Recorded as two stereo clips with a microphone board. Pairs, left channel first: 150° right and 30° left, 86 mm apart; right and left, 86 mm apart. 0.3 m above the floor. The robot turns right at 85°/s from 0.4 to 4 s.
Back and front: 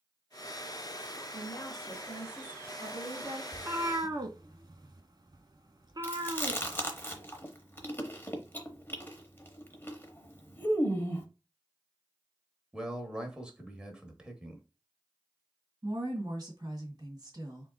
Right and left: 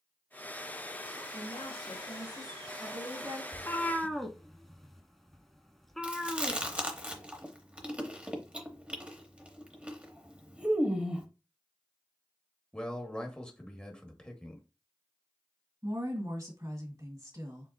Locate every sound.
1.3 s a woman speaking: 130° right, 1.9 m; by 3.4 s 50° left, 1.9 m
3.5 s a cat meowing: 45° right, 0.6 m; by 6.6 s 5° right, 0.6 m
6.0 s chewing: 160° left, 0.8 m
12.7 s a man speaking: 30° right, 1.0 m
15.8 s a woman speaking: 50° left, 1.9 m